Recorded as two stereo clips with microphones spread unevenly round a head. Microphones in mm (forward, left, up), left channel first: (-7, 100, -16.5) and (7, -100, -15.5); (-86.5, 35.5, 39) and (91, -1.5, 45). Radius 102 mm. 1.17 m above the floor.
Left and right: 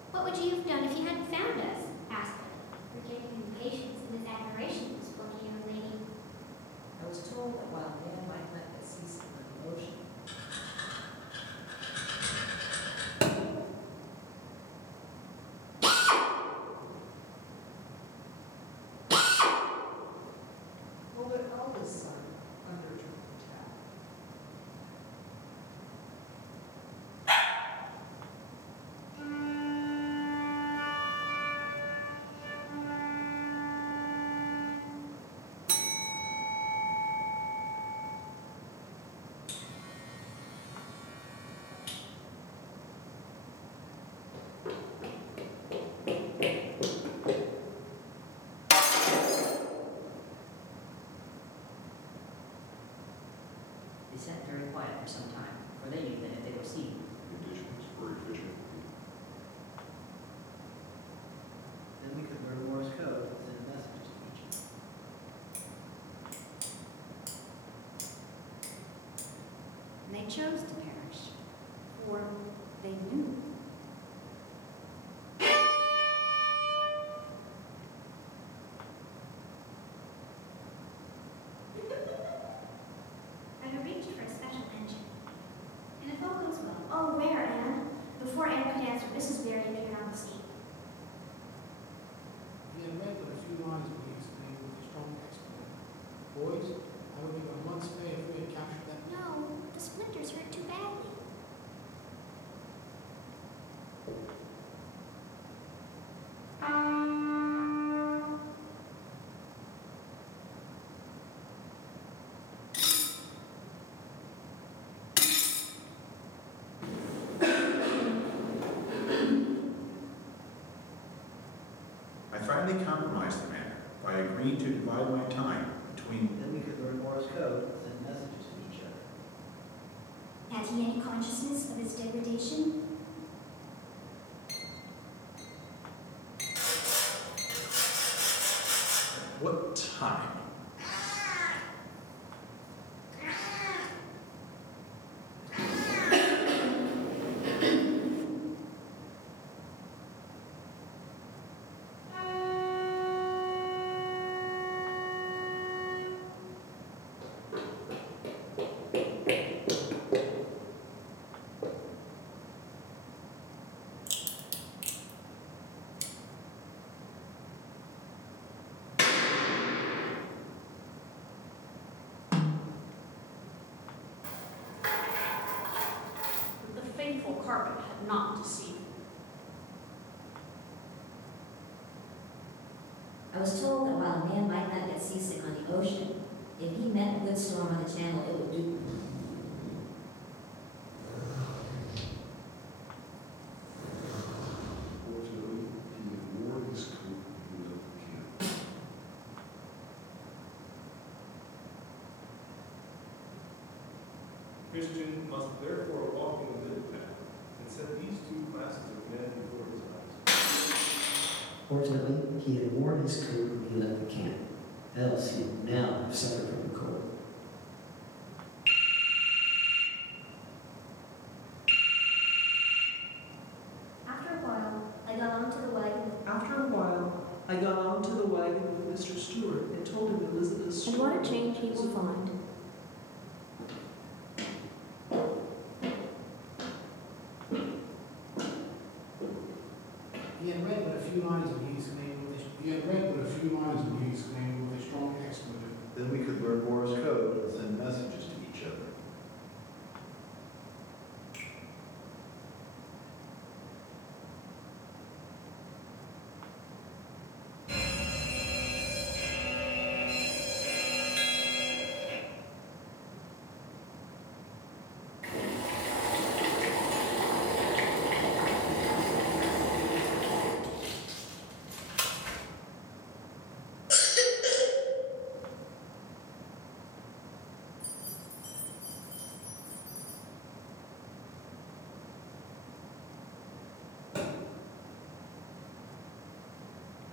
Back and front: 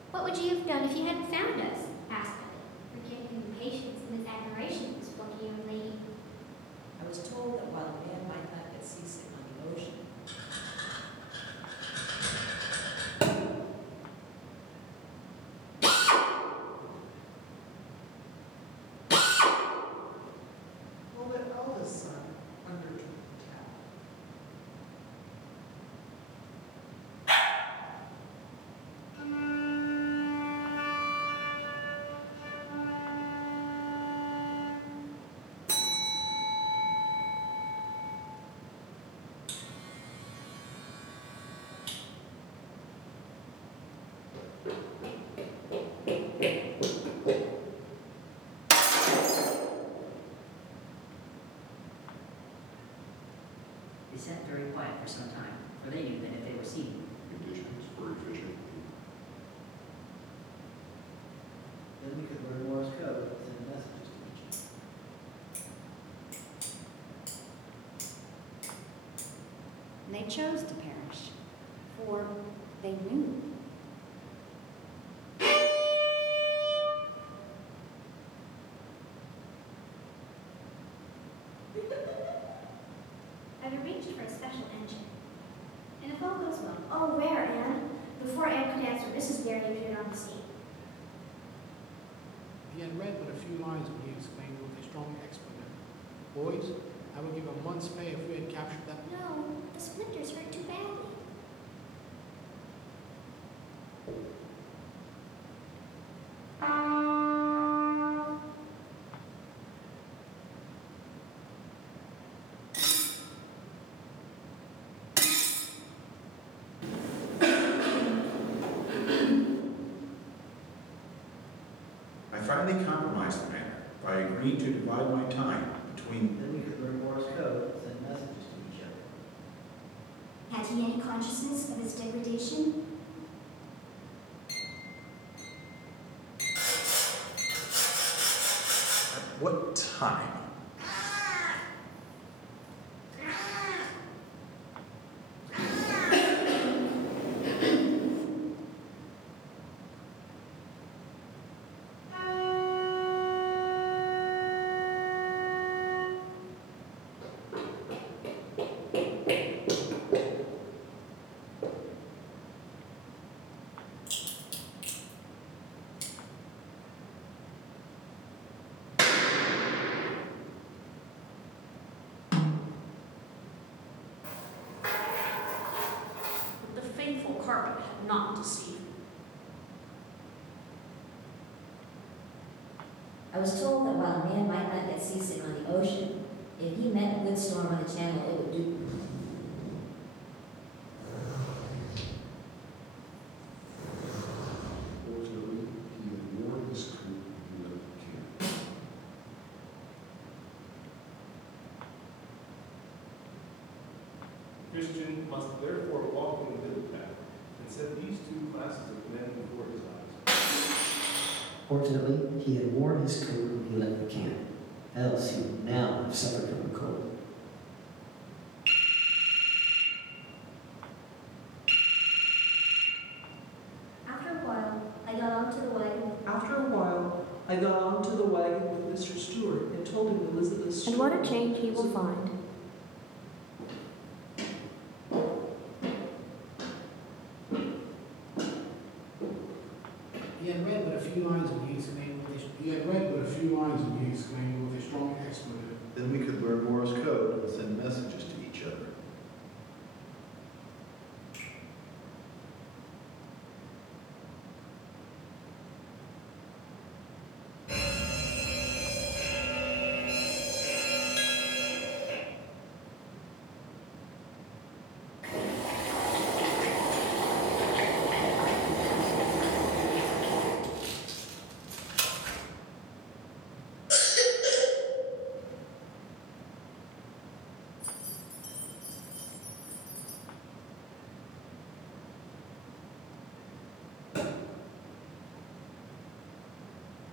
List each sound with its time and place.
0.1 s a woman speaking: 70° left, 0.9 m; by 6.0 s 150° right, 3.5 m
7.0 s a woman speaking: 25° left, 1.0 m
10.3 s breathing: 100° left, 0.9 m
13.2 s a thud: 70° right, 0.7 m
15.8 s a drill: 155° right, 1.2 m
21.1 s a woman speaking: 155° left, 1.2 m
27.3 s a dog barking: 170° left, 1.9 m
29.1 s a flute: 170° left, 0.7 m
35.7 s a bell: 90° right, 0.7 m
39.5 s a buzzer: 50° left, 1.1 m
44.3 s running footsteps: 10° right, 1.4 m; by 47.4 s 170° left, 2 m
48.7 s breaking glass: 40° left, 1.1 m
54.1 s a man speaking: 160° right, 1.6 m
57.3 s a man speaking: 35° left, 1.0 m
62.0 s a man speaking: 125° right, 0.5 m
64.5 s scissors: 125° right, 1.4 m
70.1 s a woman speaking: 60° right, 0.6 m
75.4 s a violin: 160° right, 2.0 m
81.7 s a giggle: 120° right, 1.3 m
83.6 s a woman speaking: 135° right, 1.5 m
86.9 s a woman speaking: 150° right, 1.8 m
92.7 s a man speaking: 70° left, 0.6 m
99.0 s a woman speaking: 70° right, 0.6 m
104.1 s a dropped coin: 105° left, 1.0 m
106.6 s a trumpet: 60° left, 0.9 m
112.7 s dishes clattering: 65° left, 0.5 m
116.8 s a cough: 10° right, 0.8 m
118.6 s a splash: 175° right, 1.8 m
122.3 s a man speaking: 130° left, 0.9 m
126.4 s a man speaking: 170° right, 1.3 m
130.5 s a woman speaking: 175° left, 1.8 m
134.5 s a clink: 175° right, 1.7 m
136.6 s sawing: 170° left, 1.5 m
139.1 s a man speaking: 110° left, 0.6 m
140.8 s a cat meowing: 45° left, 1.0 m
145.6 s a cough: 140° right, 0.5 m
152.1 s a flute: 175° left, 1.8 m
157.2 s running footsteps: 150° right, 2.0 m; by 161.7 s 25° left, 1.5 m
164.1 s a crack: 140° right, 0.5 m
169.0 s an explosion: 60° left, 1.5 m
172.3 s a snare drum: 165° right, 0.6 m
174.2 s a rattle: 110° right, 0.9 m
176.6 s a woman speaking: straight ahead, 1.0 m
183.3 s a woman speaking: 130° right, 1.6 m
188.7 s a zipper: 145° right, 1.6 m
195.1 s a man speaking: 20° right, 0.9 m
198.4 s a snare drum: 150° right, 1.3 m
204.6 s a man speaking: 130° right, 1.7 m
210.3 s breaking glass: 85° left, 0.7 m
211.7 s a man speaking: 60° left, 1.6 m
218.7 s a phone ringing: 5° left, 1.4 m
224.1 s a woman speaking: 160° right, 1.9 m
226.3 s a woman speaking: 140° left, 1.1 m
230.9 s a woman speaking: 120° right, 0.5 m
233.6 s footsteps: 120° left, 1.2 m; by 240.3 s 160° right, 3.5 m
240.4 s a man speaking: 160° right, 1.6 m
242.6 s a man speaking: 135° right, 1.8 m
245.9 s a man speaking: 15° left, 1.0 m
251.3 s a finger snap: 175° right, 1.8 m
257.7 s an alarm: 145° right, 2.0 m
261.2 s a chime: 170° right, 0.5 m
265.2 s boiling: 125° right, 1.3 m
270.6 s sawing: straight ahead, 1.0 m
273.9 s a baby crying: 140° left, 0.8 m
277.8 s keys jangling: 170° left, 1.6 m
284.1 s a thud: 155° right, 2 m